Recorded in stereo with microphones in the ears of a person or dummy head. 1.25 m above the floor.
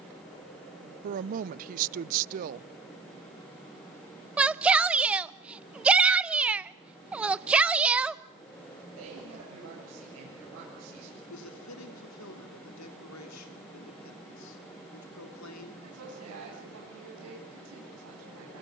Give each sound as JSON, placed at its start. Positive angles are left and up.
{"t": 1.0, "sound": "a woman speaking", "side_deg": -50, "distance_m": 0.5}
{"t": 4.4, "sound": "a shout", "side_deg": -10, "distance_m": 0.6}
{"t": 8.9, "sound": "a man speaking", "side_deg": -80, "distance_m": 8.5}
{"t": 11.3, "sound": "a man speaking", "side_deg": 85, "distance_m": 3.0}
{"t": 15.8, "sound": "a woman speaking", "side_deg": -85, "distance_m": 9.5}